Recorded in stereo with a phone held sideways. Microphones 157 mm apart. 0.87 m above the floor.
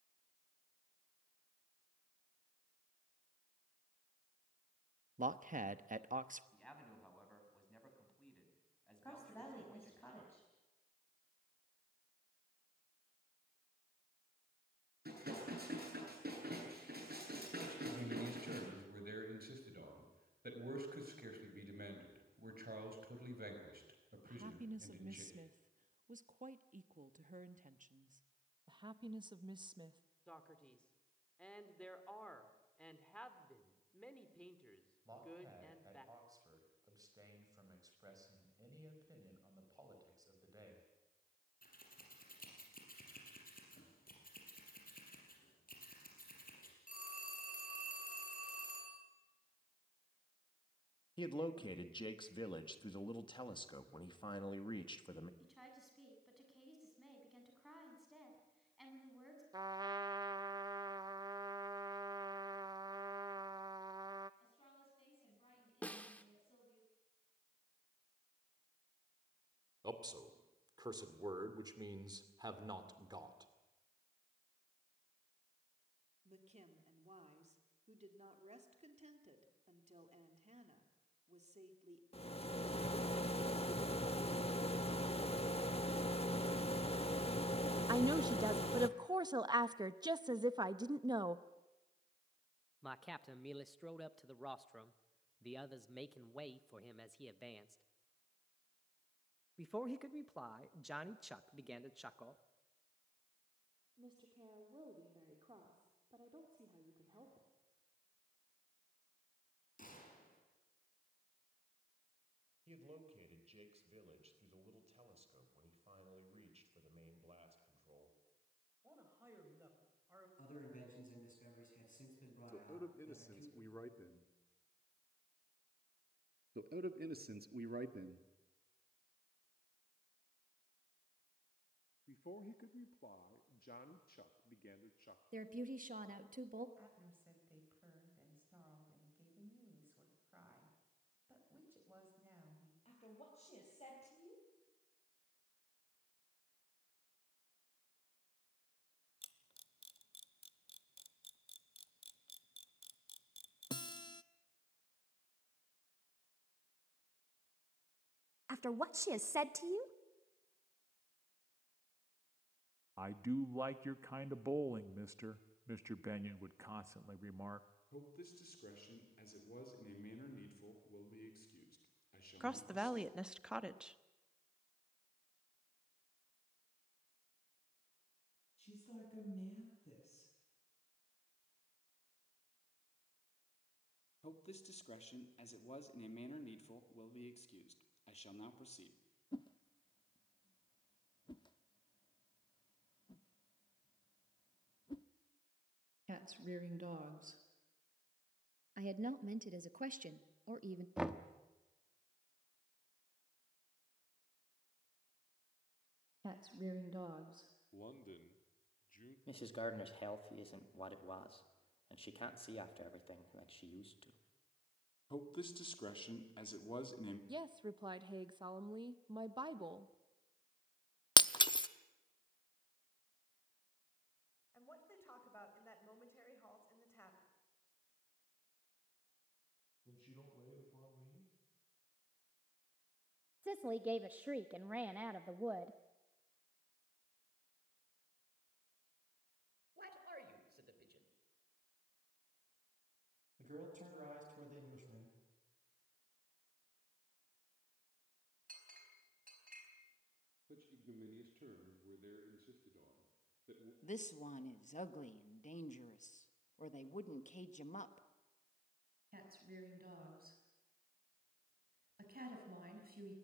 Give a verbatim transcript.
Lockhead at Oxford. The avenue, however, was never completed as Across the Beltry was valley at Winter appointed mayor. Cottage. When Beneath's terms were there insisted on, that worse could scarcely be demanded, were Charles totally vanquished, a The prisoner, happiness and of in Miss chains. Smith was quite equal to her intentions. The happiness of Miss Smith. Socrates. And there are, and have been, many painters, good Lockhead and at bad. Oxford abstained from expressing any opinion on the politics of the day. He had located Jake's village through the little telescope when he finally reached for the... He tried to speak, but to Katie's dismay began to cry instead, and when the words... as Charlotte's face had brightened instantly at Sylvia's... Upso, cursed word which means have not got. The Kim and Wise, who did not rest contented until Aunt Hannah was safely... I know she doesn't, but of course I'll ask her, just as if I didn't know. My captain merely strode up to the rostrum, the others making way for him as he advanced. Before he could reply, Johnny Chuck began to chuckle. Mister Carroll will be very cross, but I don't see how you can help it. He had located Jake's village through the little telescope when he finally reached for the main blast control. On a higher level, our other inventions and discoveries have since been brought out. So out of innocence we ripen. So out of innocence we ripen. Before he could reply, Johnny Chuck began to chuckle. Their beauty shone out too bold. Captain said they purred and snarled and gave a mealy sort of cry. But which it was now. After what she has said to you? After what she has said to you? I do like your kind of bowling, mister, Mister Benyon would constantly remark. Hope this discretion, as it was in a manner needful, will be excused. I shall Across the valley at Nest Cottage. She's like a mantis. Hope this discretion, as it was in a manner needful, will be excused. I shall now proceed. Cats rearing dogs. I had not meant it as a question, or even... Cats rearing dogs. London, June... Missus Gardner's health isn't what it was, and she can't see after everything like she used to. Hope this discretion, as it was in a... Yes, replied Haig solemnly, my Bible. And what did they talk about in that momentary halt in the tavern? Then she don't lay it upon me? Cicely gave a shriek and ran out of the wood. What are you? Said the pigeon. The girl turned her eyes toward the Englishman. Such ignominious terms were there insisted on. That w- this one is ugly and dangerous, or they wouldn't cage him up. Cats rearing dogs. A cat of mine, a few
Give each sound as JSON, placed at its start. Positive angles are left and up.
{"t": 5.2, "sound": "a man speaking", "side_deg": -55, "distance_m": 0.9}
{"t": 6.5, "sound": "a man speaking", "side_deg": 5, "distance_m": 5.5}
{"t": 9.0, "sound": "a woman speaking", "side_deg": 15, "distance_m": 5.0}
{"t": 15.1, "sound": "dishes clattering", "side_deg": -85, "distance_m": 8.5}
{"t": 17.6, "sound": "a man speaking", "side_deg": -75, "distance_m": 5.5}
{"t": 24.2, "sound": "a woman speaking", "side_deg": -55, "distance_m": 1.0}
{"t": 28.7, "sound": "a woman speaking", "side_deg": -30, "distance_m": 1.0}
{"t": 30.3, "sound": "a man speaking", "side_deg": 5, "distance_m": 2.5}
{"t": 35.0, "sound": "a man speaking", "side_deg": -20, "distance_m": 5.5}
{"t": 41.6, "sound": "scissors", "side_deg": 65, "distance_m": 4.5}
{"t": 46.9, "sound": "a phone ringing", "side_deg": 55, "distance_m": 7.5}
{"t": 51.2, "sound": "a man speaking", "side_deg": 30, "distance_m": 1.5}
{"t": 55.4, "sound": "a woman speaking", "side_deg": 0, "distance_m": 7.0}
{"t": 59.5, "sound": "a trumpet", "side_deg": -25, "distance_m": 0.7}
{"t": 64.4, "sound": "a woman speaking", "side_deg": 35, "distance_m": 9.5}
{"t": 65.8, "sound": "a snare drum", "side_deg": 10, "distance_m": 1.2}
{"t": 69.8, "sound": "a man speaking", "side_deg": -25, "distance_m": 2.0}
{"t": 76.2, "sound": "a woman speaking", "side_deg": -45, "distance_m": 3.0}
{"t": 82.1, "sound": "a rattle", "side_deg": 40, "distance_m": 0.8}
{"t": 87.9, "sound": "a woman speaking", "side_deg": -25, "distance_m": 0.8}
{"t": 92.8, "sound": "a man speaking", "side_deg": 0, "distance_m": 0.7}
{"t": 99.6, "sound": "a man speaking", "side_deg": 0, "distance_m": 0.7}
{"t": 104.0, "sound": "a woman speaking", "side_deg": -30, "distance_m": 3.0}
{"t": 109.8, "sound": "a gunshot", "side_deg": 60, "distance_m": 4.5}
{"t": 112.7, "sound": "a man speaking", "side_deg": -40, "distance_m": 3.5}
{"t": 118.8, "sound": "a man speaking", "side_deg": -15, "distance_m": 6.0}
{"t": 120.4, "sound": "a man speaking", "side_deg": 55, "distance_m": 8.0}
{"t": 122.5, "sound": "a man speaking", "side_deg": 15, "distance_m": 1.9}
{"t": 126.5, "sound": "a man speaking", "side_deg": -75, "distance_m": 1.3}
{"t": 132.1, "sound": "a man speaking", "side_deg": 70, "distance_m": 1.1}
{"t": 135.3, "sound": "a woman speaking", "side_deg": -60, "distance_m": 1.6}
{"t": 136.8, "sound": "a woman speaking", "side_deg": -15, "distance_m": 4.5}
{"t": 142.8, "sound": "a woman speaking", "side_deg": 45, "distance_m": 4.0}
{"t": 149.2, "sound": "a camera shutter", "side_deg": 35, "distance_m": 0.9}
{"t": 153.7, "sound": "a guitar", "side_deg": 30, "distance_m": 0.5}
{"t": 158.5, "sound": "a woman speaking", "side_deg": -15, "distance_m": 0.7}
{"t": 163.0, "sound": "a man speaking", "side_deg": -20, "distance_m": 0.8}
{"t": 167.9, "sound": "a man speaking", "side_deg": 75, "distance_m": 3.0}
{"t": 172.4, "sound": "a woman speaking", "side_deg": -5, "distance_m": 1.0}
{"t": 178.6, "sound": "a woman speaking", "side_deg": 40, "distance_m": 6.5}
{"t": 184.2, "sound": "a man speaking", "side_deg": 45, "distance_m": 2.0}
{"t": 189.3, "sound": "a whoosh", "side_deg": 30, "distance_m": 0.6}
{"t": 196.1, "sound": "a woman speaking", "side_deg": -55, "distance_m": 1.7}
{"t": 198.8, "sound": "a woman speaking", "side_deg": -55, "distance_m": 0.9}
{"t": 201.0, "sound": "knocking", "side_deg": -5, "distance_m": 1.2}
{"t": 206.2, "sound": "a woman speaking", "side_deg": -30, "distance_m": 1.3}
{"t": 207.7, "sound": "a man speaking", "side_deg": 60, "distance_m": 1.5}
{"t": 209.3, "sound": "a man speaking", "side_deg": 35, "distance_m": 2.0}
{"t": 215.1, "sound": "a man speaking", "side_deg": 35, "distance_m": 2.0}
{"t": 217.3, "sound": "a woman speaking", "side_deg": -30, "distance_m": 0.9}
{"t": 221.2, "sound": "breaking glass", "side_deg": 30, "distance_m": 0.6}
{"t": 224.5, "sound": "a woman speaking", "side_deg": 15, "distance_m": 4.0}
{"t": 229.8, "sound": "a man speaking", "side_deg": 20, "distance_m": 6.0}
{"t": 233.4, "sound": "a woman speaking", "side_deg": -10, "distance_m": 0.7}
{"t": 239.8, "sound": "a man speaking", "side_deg": -85, "distance_m": 3.0}
{"t": 243.4, "sound": "a man speaking", "side_deg": -55, "distance_m": 6.0}
{"t": 248.5, "sound": "a clink", "side_deg": -60, "distance_m": 4.5}
{"t": 250.5, "sound": "a man speaking", "side_deg": -70, "distance_m": 2.5}
{"t": 253.8, "sound": "a woman speaking", "side_deg": 50, "distance_m": 1.3}
{"t": 259.1, "sound": "a woman speaking", "side_deg": -70, "distance_m": 6.0}